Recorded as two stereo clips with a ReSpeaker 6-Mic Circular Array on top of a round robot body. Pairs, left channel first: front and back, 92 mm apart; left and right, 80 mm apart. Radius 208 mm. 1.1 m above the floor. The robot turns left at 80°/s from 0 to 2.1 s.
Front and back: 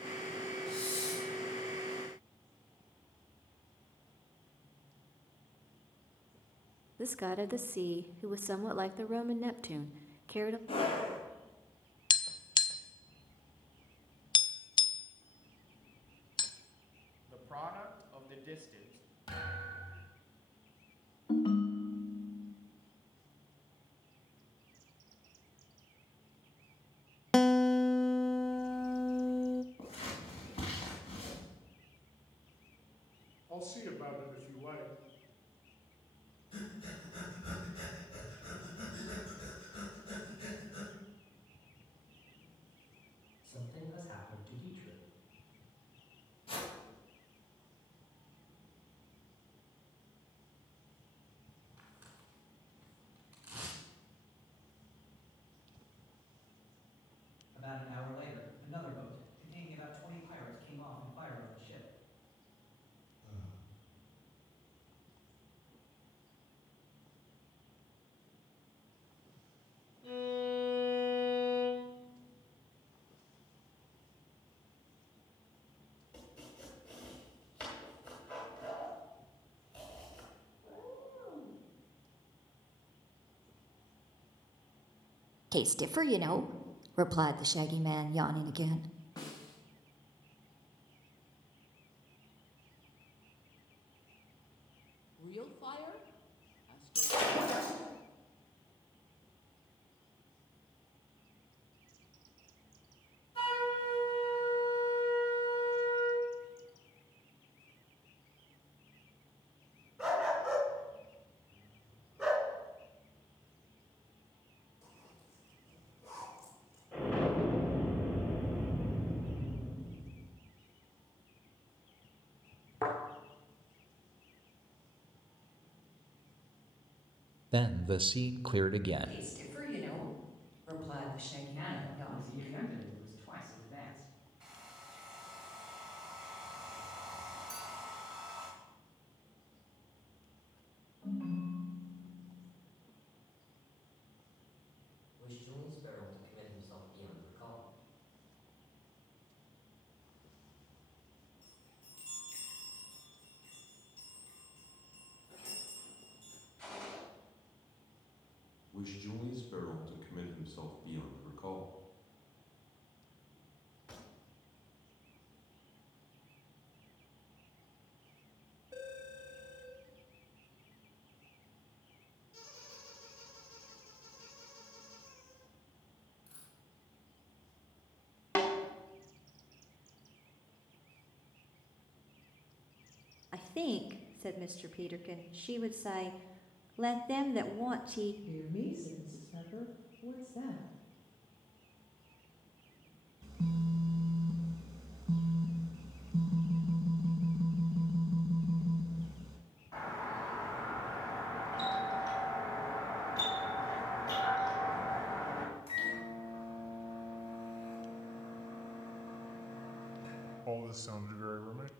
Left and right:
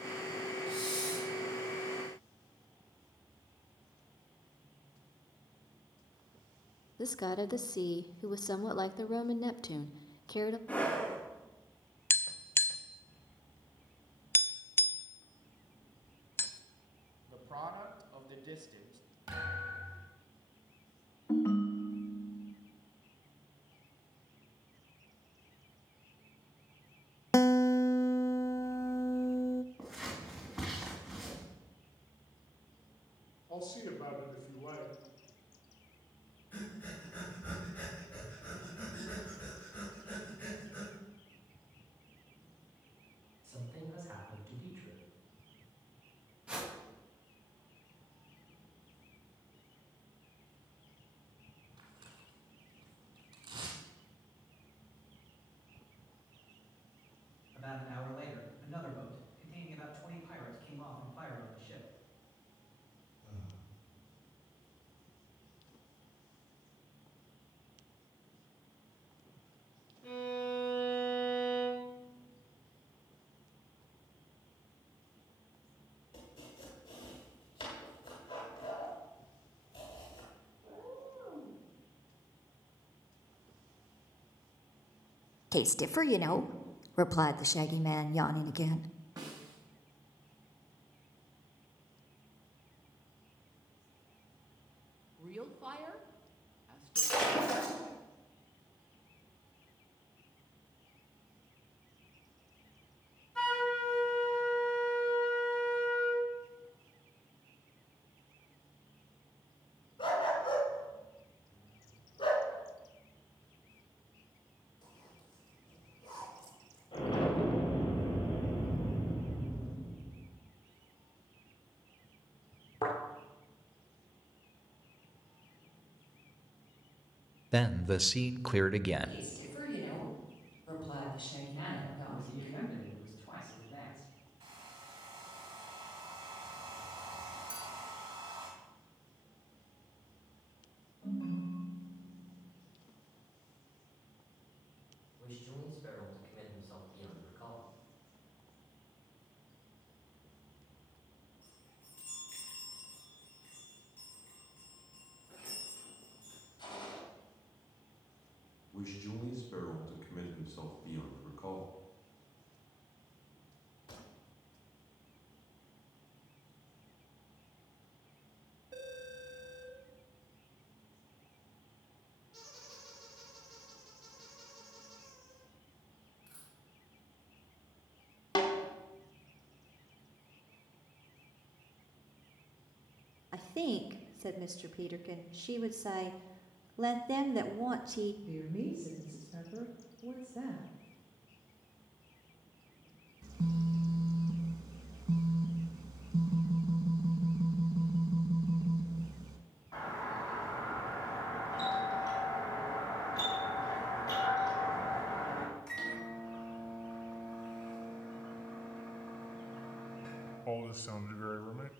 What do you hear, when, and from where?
0.7 s a hiss: 90° left, 3 m; by 1.3 s 40° left, 3 m
7.0 s a woman speaking: 115° left, 0.6 m
10.7 s a scream: 20° left, 2 m
12.1 s tapping: 30° left, 0.6 m
17.3 s a man speaking: 110° right, 1.4 m
19.3 s a thud: 45° right, 1.6 m
21.3 s a ringtone: 35° left, 0.5 m
27.3 s a guitar: 80° left, 0.6 m
29.8 s scissors: straight ahead, 1.7 m
33.5 s a man speaking: 65° left, 2 m
36.5 s breathing: 20° left, 4 m
43.4 s a woman speaking: 30° right, 6 m
46.5 s a whoosh: 15° right, 3 m
51.8 s tearing paper: 110° right, 1.6 m
57.5 s a man speaking: 10° left, 6 m
63.2 s breathing: 15° left, 6 m
70.0 s a violin: 15° left, 5.5 m
76.1 s chopping: 80° left, 1.7 m
80.6 s a cat meowing: 55° right, 2 m
85.5 s a woman speaking: 140° left, 0.5 m
89.2 s a snare drum: 45° right, 0.8 m
95.2 s a woman speaking: 15° right, 1.1 m
97.0 s breaking glass: 15° left, 4.5 m
103.3 s a flute: 10° left, 4.5 m
110.0 s a dog barking: 95° left, 2.5 m
114.8 s a zipper: 60° left, 4 m
116.9 s an explosion: 80° left, 3.5 m
122.8 s a thud: 60° left, 1.9 m
127.5 s a man speaking: 175° right, 0.5 m
129.1 s a woman speaking: 80° left, 4 m
131.6 s a man speaking: 50° left, 3 m
134.4 s a hair dryer: 100° right, 1.4 m
137.5 s a clink: 85° right, 0.6 m
141.0 s a ringtone: 70° left, 4 m
145.2 s a man speaking: 20° left, 6.5 m
151.4 s a chime: 25° left, 4.5 m
156.6 s a gunshot: 80° left, 3.5 m
158.7 s a man speaking: 40° left, 1.6 m
163.9 s a pop: 80° left, 1.5 m
168.7 s a phone ringing: 115° right, 1.1 m
172.3 s a squeak: 5° right, 5.5 m
176.3 s a dropped coin: 5° right, 2 m
178.3 s a snare drum: 70° left, 1.8 m
183.3 s a woman speaking: 110° right, 0.7 m
188.2 s a woman speaking: 20° right, 1.4 m
193.2 s a phone buzzing: 125° right, 1.0 m
199.7 s a doorbell: 50° left, 4.5 m
205.7 s a microwave: 10° left, 2.5 m
210.5 s a man speaking: 145° left, 0.9 m